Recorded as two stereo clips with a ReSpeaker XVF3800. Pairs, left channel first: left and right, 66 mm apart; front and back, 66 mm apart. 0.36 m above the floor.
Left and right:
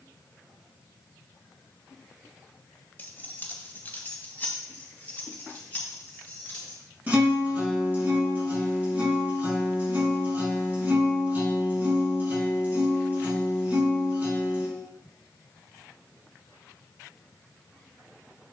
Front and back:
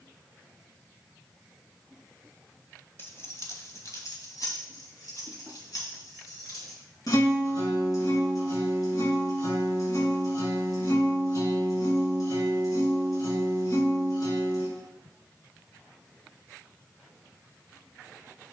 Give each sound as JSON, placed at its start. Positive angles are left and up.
{"t": 3.0, "sound": "keys jangling", "azimuth_deg": 40, "distance_m": 1.3}
{"t": 7.1, "sound": "a guitar", "azimuth_deg": -30, "distance_m": 5.0}